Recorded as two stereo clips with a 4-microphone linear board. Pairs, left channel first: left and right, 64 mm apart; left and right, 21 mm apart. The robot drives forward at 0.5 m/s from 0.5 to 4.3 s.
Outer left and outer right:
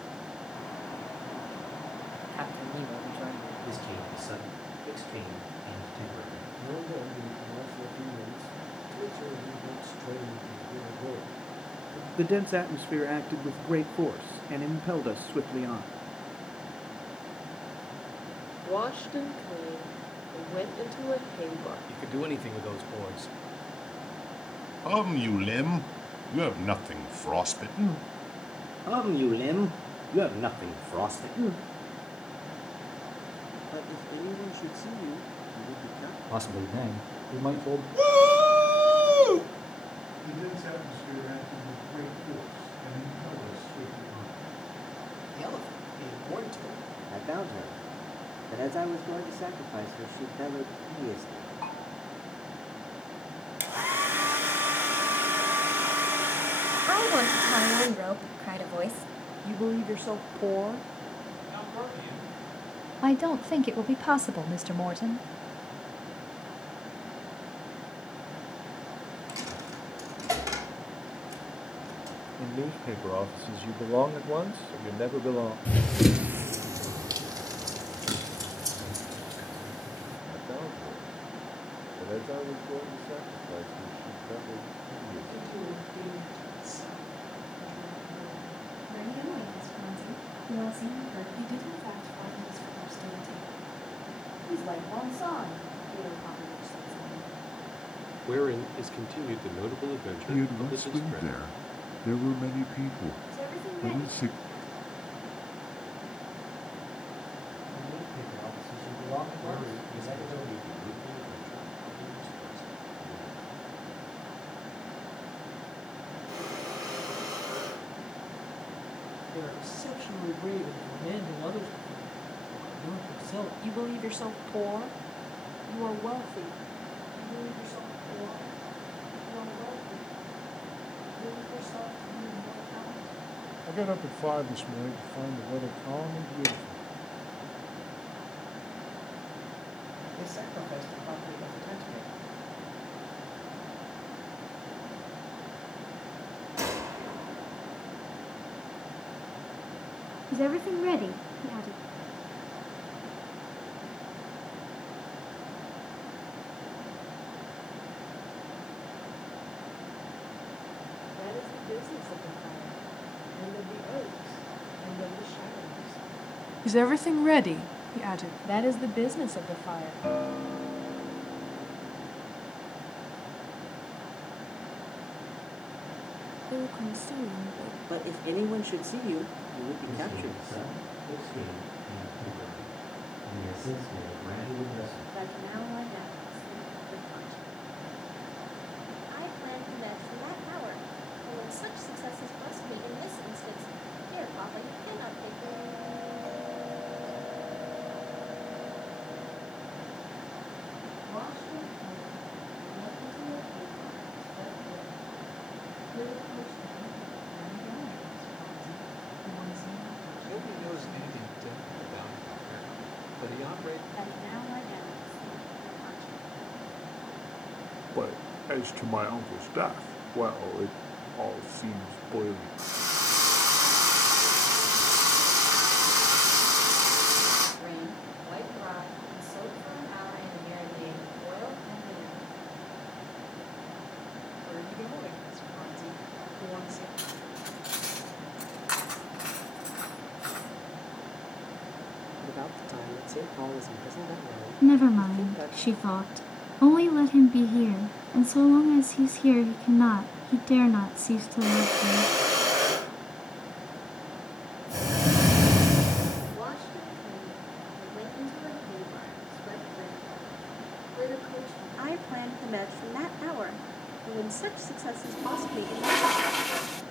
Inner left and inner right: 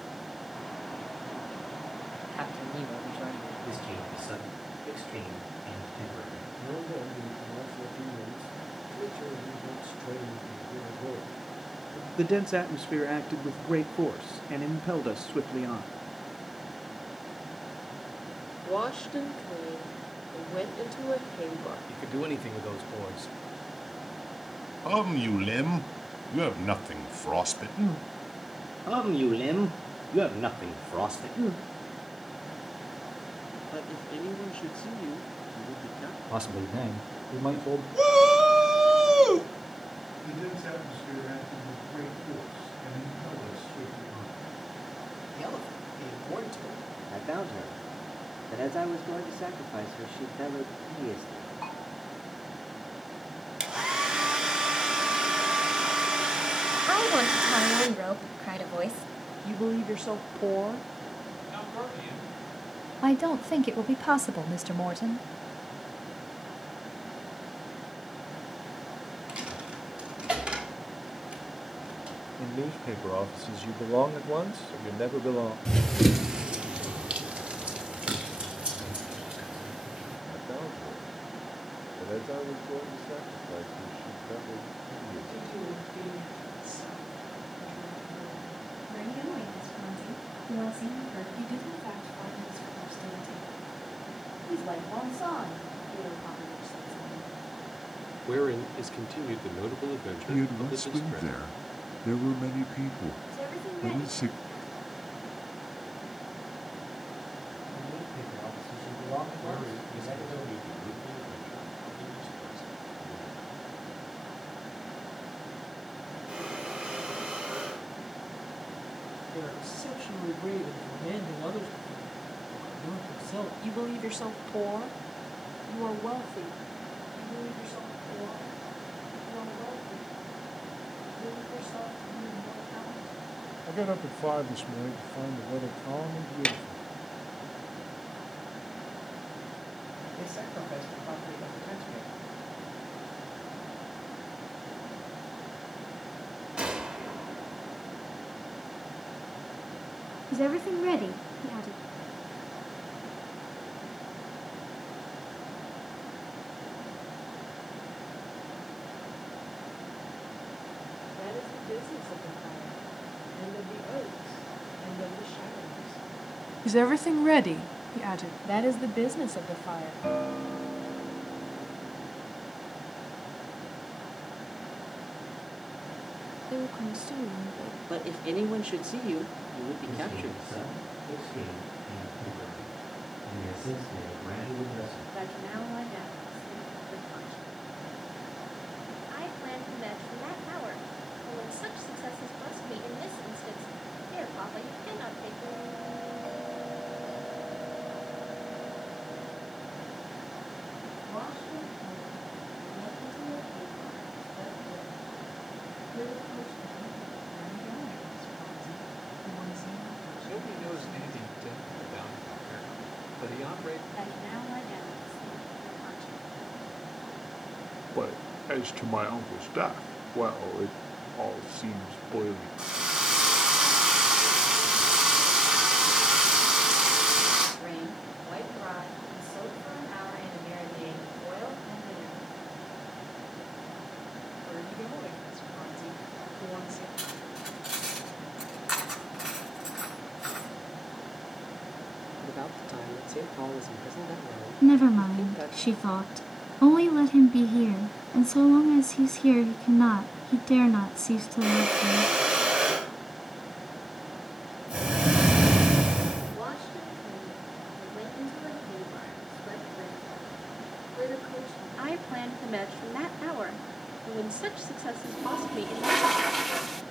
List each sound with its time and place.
2.3 s a man speaking: 25° right (ahead or behind), 1.1 m
3.6 s a man speaking: 80° right, 7 m
6.6 s a man speaking: 70° right (ahead or behind), 2.5 m
12.2 s a man speaking: 25° right (ahead or behind), 0.6 m
18.6 s a woman speaking: 20° left (ahead or behind), 1.5 m
21.9 s a man speaking: 5° left (ahead or behind), 0.9 m
24.9 s a man speaking: 5° right (ahead or behind), 0.8 m
28.9 s a man speaking: 40° right (ahead or behind), 0.9 m
33.7 s a woman speaking: 50° left (ahead or behind), 1.1 m
36.3 s a man speaking: 50° right (ahead or behind), 1.5 m
37.9 s a shout: 30° right (ahead or behind), 1.5 m
40.2 s a man speaking: 60° right (ahead or behind), 10 m
45.3 s a man speaking: 15° right (ahead or behind), 4 m
47.1 s a man speaking: 45° right (ahead or behind), 1.3 m
51.6 s a bell: 25° right (ahead or behind), 2 m
53.6 s a hair dryer: 30° right (ahead or behind), 1.4 m
56.9 s a woman speaking: 35° right (ahead or behind), 1.2 m
59.4 s a woman speaking: 30° right (ahead or behind), 0.7 m
61.5 s a man speaking: 80° right, 4 m
63.0 s a woman speaking: 10° right (ahead or behind), 0.7 m
69.3 s a dropped coin: 60° right (ahead or behind), 1.8 m
72.4 s a man speaking: 20° right (ahead or behind), 0.6 m
75.7 s running footsteps: 25° left (ahead or behind), 1.0 m; by 80.2 s 75° right (ahead or behind), 5.5 m
80.3 s a man speaking: 40° right (ahead or behind), 0.8 m
85.3 s a woman speaking: 80° right, 9.5 m
88.9 s a woman speaking: 50° right (ahead or behind), 7 m
91.4 s a woman speaking: 80° right, 4.5 m
94.5 s a woman speaking: 5° right (ahead or behind), 4 m
98.3 s a man speaking: 15° right (ahead or behind), 1.4 m
100.3 s a man speaking: 25° left (ahead or behind), 0.6 m
103.3 s a woman speaking: centre (ahead or behind), 6 m
107.7 s a man speaking: 15° right (ahead or behind), 4 m
109.4 s a man speaking: 45° right (ahead or behind), 3 m
116.3 s breathing: 80° right, 7 m
119.3 s a man speaking: 10° left (ahead or behind), 5.5 m
123.6 s a woman speaking: 15° right (ahead or behind), 1.5 m
127.1 s a woman speaking: 60° right (ahead or behind), 9 m
133.7 s a man speaking: 5° right (ahead or behind), 0.7 m
136.4 s a snare drum: 55° left (ahead or behind), 1.4 m
140.2 s a man speaking: 70° right (ahead or behind), 4.5 m
146.6 s a gunshot: 50° right (ahead or behind), 1.2 m
150.3 s a woman speaking: 20° right (ahead or behind), 1.1 m
161.2 s a woman speaking: 10° left (ahead or behind), 3 m
166.7 s a woman speaking: centre (ahead or behind), 0.6 m
168.4 s a woman speaking: 10° left (ahead or behind), 1.1 m
170.0 s a guitar: centre (ahead or behind), 2 m
176.5 s a woman speaking: 40° right (ahead or behind), 0.7 m
177.9 s a woman speaking: 40° right (ahead or behind), 1.3 m
179.9 s a man speaking: 55° right (ahead or behind), 9 m
185.1 s a woman speaking: 65° right (ahead or behind), 4 m
189.1 s a woman speaking: 65° right (ahead or behind), 2.5 m
195.4 s a bell: 65° right (ahead or behind), 2.5 m
201.1 s a woman speaking: 60° right (ahead or behind), 5.5 m
207.3 s a woman speaking: 20° left (ahead or behind), 5 m
210.3 s a man speaking: 70° right (ahead or behind), 2.5 m
213.9 s a woman speaking: 20° left (ahead or behind), 5.5 m
217.9 s a man speaking: 40° right (ahead or behind), 0.7 m
222.6 s a drill: 55° right (ahead or behind), 8 m
227.6 s a woman speaking: 80° right, 8.5 m
234.4 s a woman speaking: centre (ahead or behind), 3.5 m
237.0 s cutlery clinking: 15° right (ahead or behind), 5.5 m
242.2 s a man speaking: 45° right (ahead or behind), 1.0 m
244.6 s a woman speaking: 15° left (ahead or behind), 0.8 m
251.4 s breathing: 70° right (ahead or behind), 4 m
256.3 s a woman speaking: 5° left (ahead or behind), 6.5 m
261.8 s a woman speaking: 40° right (ahead or behind), 1.4 m
265.0 s a toilet flushing: centre (ahead or behind), 0.7 m